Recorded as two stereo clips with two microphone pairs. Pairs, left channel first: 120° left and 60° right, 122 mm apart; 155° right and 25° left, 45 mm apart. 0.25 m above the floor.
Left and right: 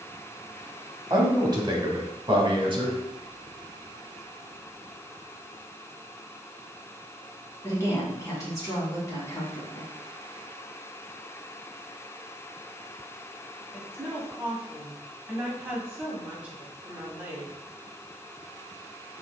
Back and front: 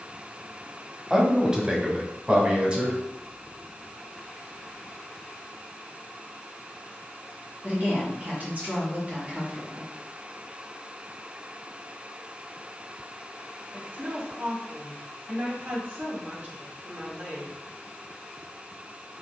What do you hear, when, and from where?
1.1 s a man speaking: 45° right, 1.1 m; by 3.0 s 30° right, 1.8 m
7.6 s a woman speaking: 65° left, 2.5 m
13.7 s a woman speaking: 10° left, 1.7 m